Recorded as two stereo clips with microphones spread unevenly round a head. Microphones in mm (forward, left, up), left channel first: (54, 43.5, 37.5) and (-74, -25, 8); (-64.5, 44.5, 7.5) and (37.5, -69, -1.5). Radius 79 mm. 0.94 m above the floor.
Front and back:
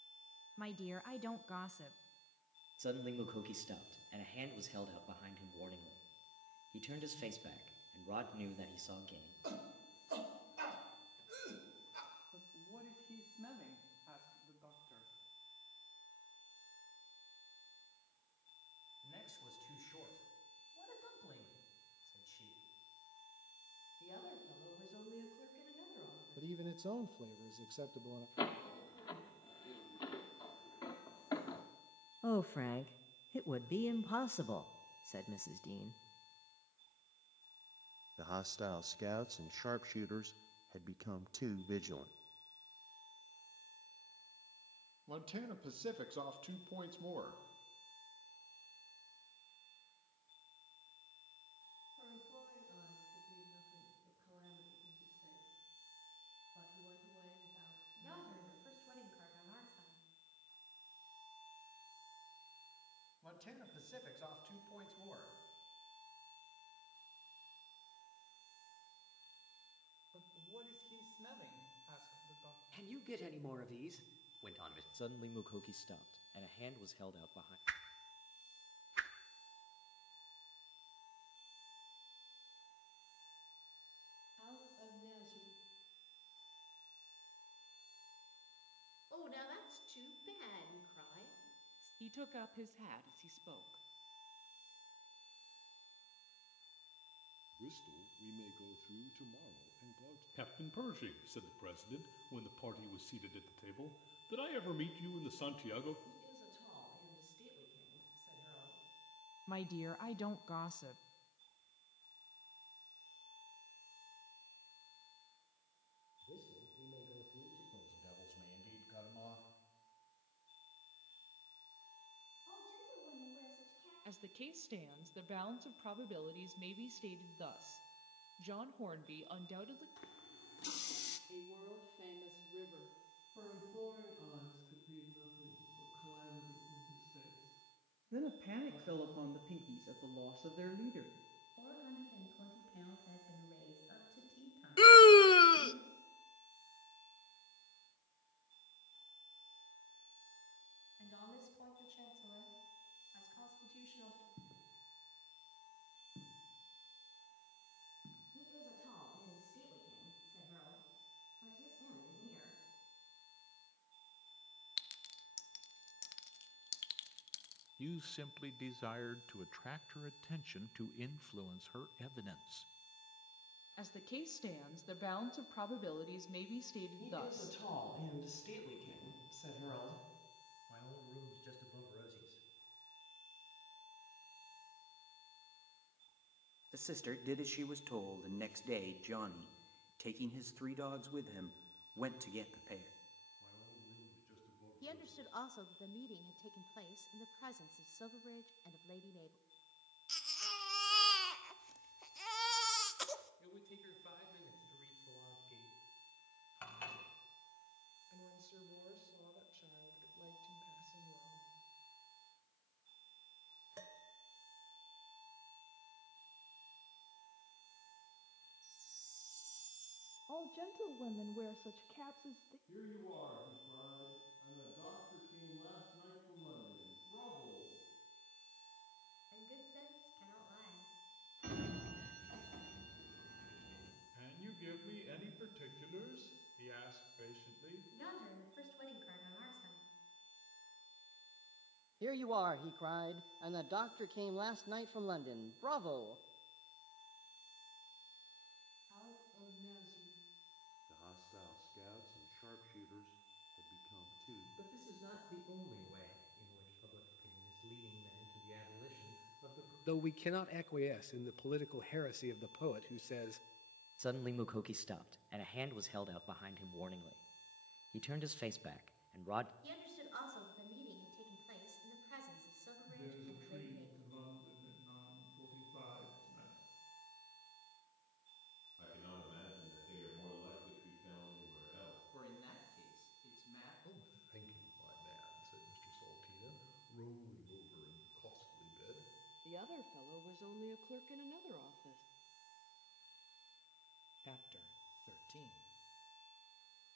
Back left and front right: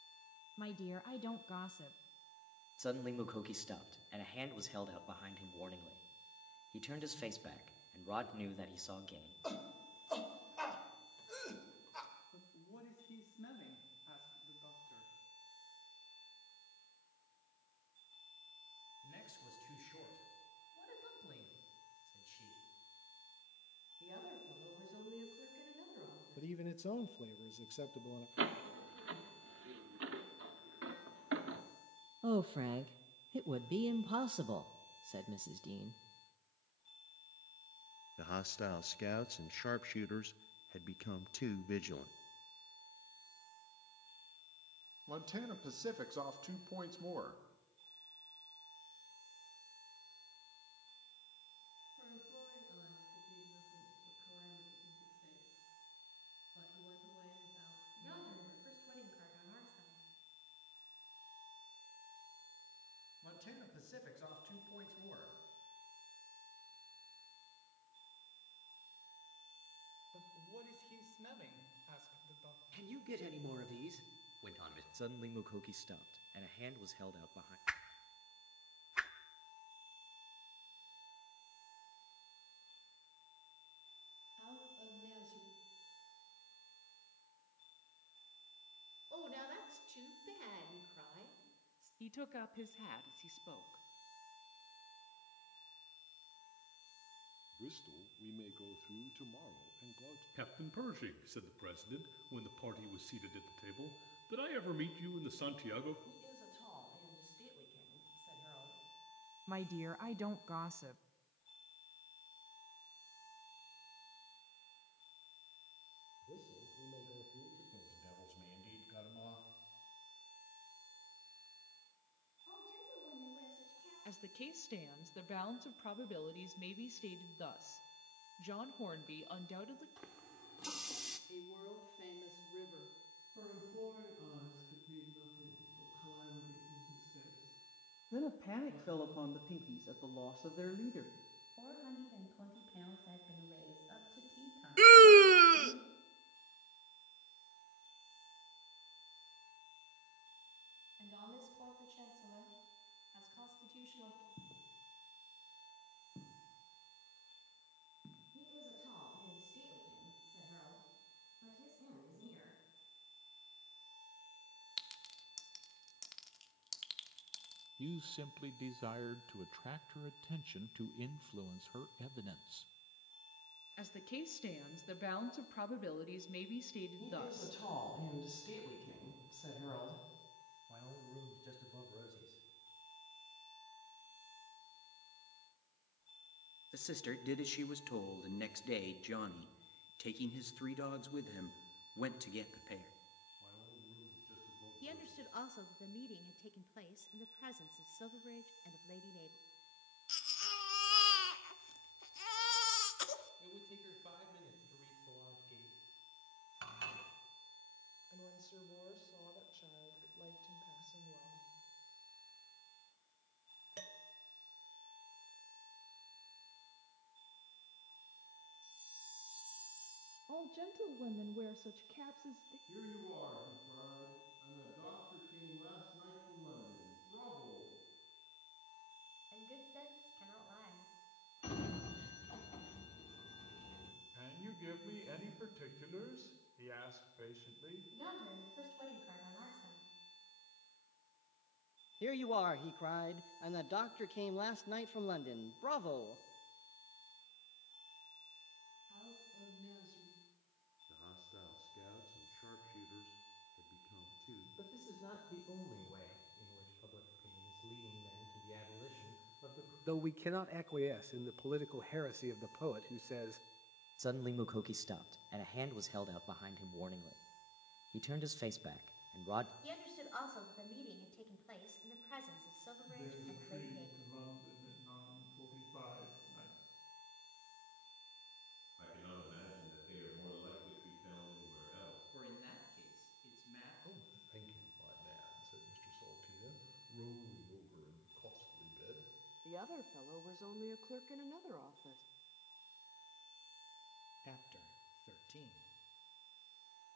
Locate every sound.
0.6 s a woman speaking: 140° left, 0.8 m
2.8 s a man speaking: 135° right, 2.0 m
9.4 s a shout: 140° right, 4.5 m
12.3 s a man speaking: 130° left, 2.5 m
19.0 s a man speaking: 95° left, 5.5 m
24.0 s a woman speaking: 10° right, 6 m
26.4 s a man speaking: 170° left, 1.1 m
28.4 s a door slam: 40° right, 1.4 m
32.2 s a man speaking: 55° right, 0.6 m
38.2 s a man speaking: 150° left, 0.6 m
45.1 s a man speaking: 110° right, 1.7 m
52.0 s a woman speaking: 150° left, 8.5 m
58.0 s a woman speaking: 70° right, 5.5 m
63.2 s a man speaking: 115° left, 6 m
70.1 s a man speaking: 90° right, 3 m
72.7 s a man speaking: 65° right, 2 m
74.9 s a man speaking: 35° right, 0.7 m
77.7 s a whoosh: 135° right, 0.9 m
84.4 s a woman speaking: 90° right, 7 m
89.1 s a woman speaking: 5° right, 4 m
92.0 s a woman speaking: 170° left, 1.1 m
97.5 s a man speaking: 130° right, 1.4 m
100.3 s a man speaking: 25° right, 1.3 m
106.0 s a woman speaking: 130° right, 6 m
109.5 s a woman speaking: 15° right, 0.6 m
116.2 s a man speaking: 65° left, 4 m
117.7 s a man speaking: 85° left, 5 m
122.5 s a woman speaking: 75° left, 10 m
124.0 s a woman speaking: 175° left, 1.2 m
130.0 s a running tap: 40° left, 1.4 m
131.3 s a woman speaking: 160° left, 2.5 m
133.3 s a woman speaking: 80° right, 8 m
138.1 s a woman speaking: 165° right, 1.6 m
141.6 s a woman speaking: 45° left, 4.5 m
144.8 s a scream: 35° right, 0.6 m
151.0 s a woman speaking: straight ahead, 6.5 m
154.4 s footsteps: 175° right, 3 m; by 158.2 s 140° right, 4.5 m
158.3 s a woman speaking: 70° right, 8 m
164.8 s a clink: 45° left, 1.0 m
167.8 s a man speaking: 75° right, 0.6 m
173.8 s a woman speaking: 95° left, 1.5 m
177.0 s a woman speaking: 70° left, 7.5 m
180.7 s a man speaking: 20° left, 6.5 m
186.7 s a man speaking: 140° left, 1.4 m
193.4 s a man speaking: 20° left, 8.5 m
194.8 s a woman speaking: 95° left, 1.2 m
200.1 s a baby crying: 115° left, 1.2 m
203.4 s a man speaking: 5° left, 4.5 m
206.6 s dishes clattering: 55° right, 4.5 m
208.1 s a woman speaking: 165° right, 3.5 m
213.8 s a piano: 75° right, 1.0 m
218.6 s a chime: 125° right, 1.9 m
220.3 s a woman speaking: 60° right, 1.0 m
222.7 s a man speaking: 20° right, 6.5 m
229.3 s a woman speaking: 125° right, 4.5 m
231.4 s a sliding door: 175° right, 3 m
234.1 s a man speaking: 120° right, 4.5 m
237.9 s a woman speaking: 15° left, 8.5 m
242.0 s a man speaking: 170° left, 0.8 m
248.9 s a woman speaking: 80° right, 7.5 m
250.9 s a man speaking: 120° left, 1.9 m
254.6 s a man speaking: 165° right, 4 m
259.9 s a man speaking: 15° left, 0.6 m
264.0 s a man speaking: 95° right, 0.8 m
269.6 s a woman speaking: 145° right, 5 m
272.9 s a woman speaking: 155° right, 9 m
278.8 s a man speaking: 25° right, 8.5 m
282.1 s a man speaking: 90° left, 8.5 m
283.8 s a man speaking: straight ahead, 3.5 m
289.4 s a woman speaking: 115° right, 1.1 m
294.2 s a man speaking: 80° left, 1.2 m